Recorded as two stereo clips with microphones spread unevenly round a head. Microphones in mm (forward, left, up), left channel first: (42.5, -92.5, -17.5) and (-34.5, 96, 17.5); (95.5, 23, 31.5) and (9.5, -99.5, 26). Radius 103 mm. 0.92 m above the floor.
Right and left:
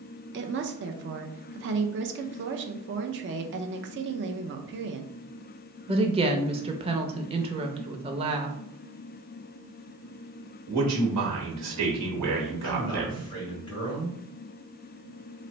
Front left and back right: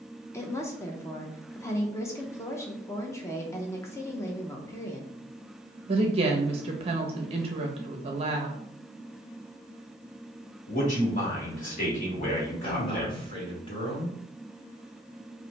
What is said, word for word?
It must, therefore, have had a brisk and flourishing foreign trade at an exceedingly remote period. But again Mister Pendleton interrupted with a laugh. Would you mind stating where you I'm got not them? afraid of Durham.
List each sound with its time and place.
0.3 s a woman speaking: 120° left, 0.5 m
5.9 s a woman speaking: straight behind, 0.6 m
10.7 s a man speaking: 100° left, 1.4 m
12.6 s a man speaking: 5° right, 1.9 m